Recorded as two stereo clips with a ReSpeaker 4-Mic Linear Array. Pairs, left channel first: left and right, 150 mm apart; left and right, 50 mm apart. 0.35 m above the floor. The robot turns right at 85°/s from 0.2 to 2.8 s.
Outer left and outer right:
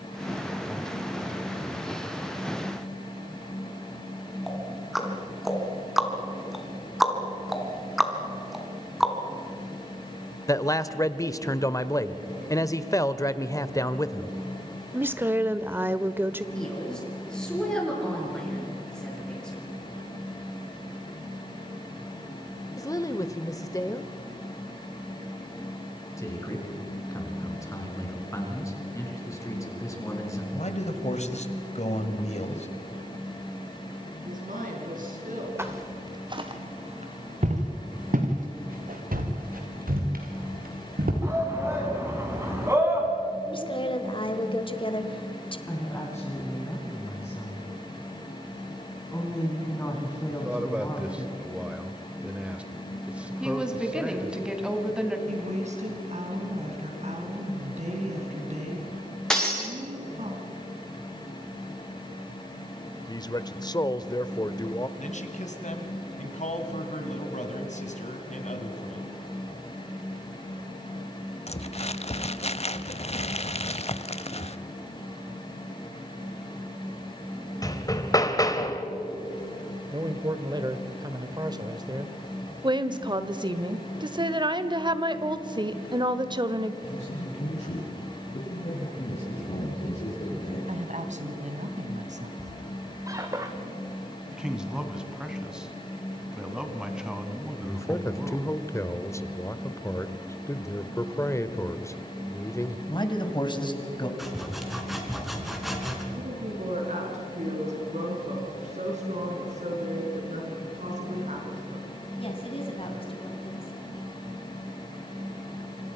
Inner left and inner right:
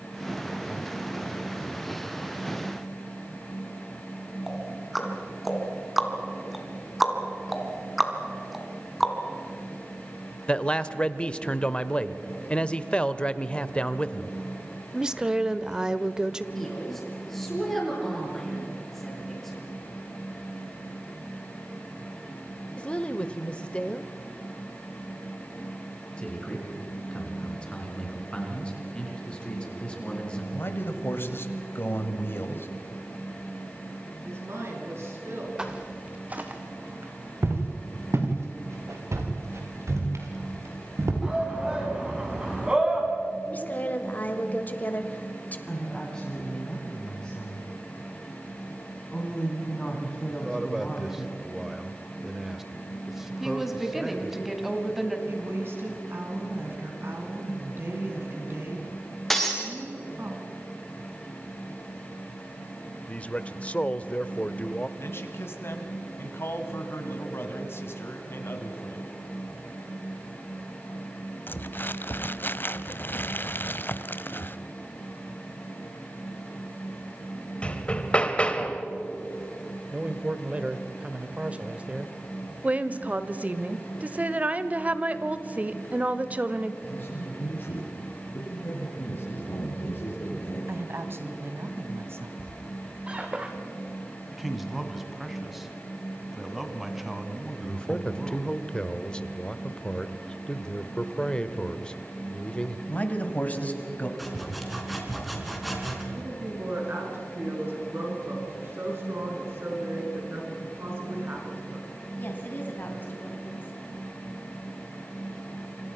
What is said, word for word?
That last red beast turned on my blade, and as he fell, dragged me half down with him. Miss Claire and I will go to eels. Swim on land, said the big serpent. Is Lily with you, Missus Dale? Titty Creek, coming from Time Lake Refinement, enters the streets of this Mormon zone. Why do the horses go on wheels? His mind was still. Miss Claire and I will go together to... I have absolutely nothing to say. Only you do not have failed. Thought about this a while, then asked. He was beginning to get over the nerve. These wretched souls therefore do all. Then she kissed them and called for her little brother and sister and other children. No important letter come in the parcel, is there? Williams called this evening to say that I am to have my old seat and all the children. I have absolutely nothing, myself. The king's love is precious, but I love my child more than the whole world. In front of two hotels a block apart stood their proprietors, leaving. Why do the horses go? People are apt to feel that grown folks are so strong and so great that nothing could possibly happen to them. Yes, it is about Mister Williams.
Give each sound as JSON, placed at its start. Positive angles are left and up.
{"t": 4.5, "sound": "ticking", "side_deg": 0, "distance_m": 3.0}
{"t": 10.5, "sound": "a man speaking", "side_deg": 25, "distance_m": 1.0}
{"t": 14.9, "sound": "a woman speaking", "side_deg": -15, "distance_m": 0.8}
{"t": 16.6, "sound": "a woman speaking", "side_deg": 5, "distance_m": 7.0}
{"t": 22.8, "sound": "a woman speaking", "side_deg": 25, "distance_m": 0.9}
{"t": 26.2, "sound": "a man speaking", "side_deg": 20, "distance_m": 5.0}
{"t": 30.5, "sound": "a man speaking", "side_deg": 50, "distance_m": 2.0}
{"t": 34.2, "sound": "a woman speaking", "side_deg": -65, "distance_m": 6.5}
{"t": 35.6, "sound": "footsteps", "side_deg": -15, "distance_m": 2.5}
{"t": 41.2, "sound": "a shout", "side_deg": -20, "distance_m": 3.5}
{"t": 43.5, "sound": "a woman speaking", "side_deg": 35, "distance_m": 1.9}
{"t": 45.7, "sound": "a woman speaking", "side_deg": 20, "distance_m": 3.5}
{"t": 50.3, "sound": "a man speaking", "side_deg": -5, "distance_m": 1.6}
{"t": 53.4, "sound": "a woman speaking", "side_deg": -5, "distance_m": 3.0}
{"t": 55.3, "sound": "a woman speaking", "side_deg": -50, "distance_m": 4.5}
{"t": 59.3, "sound": "breaking glass", "side_deg": 5, "distance_m": 9.0}
{"t": 63.1, "sound": "a man speaking", "side_deg": 30, "distance_m": 0.9}
{"t": 65.0, "sound": "a man speaking", "side_deg": 55, "distance_m": 2.5}
{"t": 71.5, "sound": "crumpling", "side_deg": 45, "distance_m": 0.7}
{"t": 77.6, "sound": "hammering", "side_deg": 25, "distance_m": 1.5}
{"t": 79.9, "sound": "a man speaking", "side_deg": -30, "distance_m": 1.5}
{"t": 82.6, "sound": "a woman speaking", "side_deg": -30, "distance_m": 1.2}
{"t": 86.8, "sound": "a man speaking", "side_deg": 50, "distance_m": 7.0}
{"t": 90.7, "sound": "a woman speaking", "side_deg": -55, "distance_m": 2.5}
{"t": 92.4, "sound": "a squeak", "side_deg": -25, "distance_m": 3.0}
{"t": 94.3, "sound": "a man speaking", "side_deg": -5, "distance_m": 2.5}
{"t": 97.6, "sound": "a man speaking", "side_deg": 20, "distance_m": 1.2}
{"t": 102.9, "sound": "a man speaking", "side_deg": 30, "distance_m": 3.0}
{"t": 104.2, "sound": "sawing", "side_deg": 0, "distance_m": 4.0}
{"t": 106.1, "sound": "a woman speaking", "side_deg": -55, "distance_m": 4.5}
{"t": 112.2, "sound": "a woman speaking", "side_deg": 40, "distance_m": 3.0}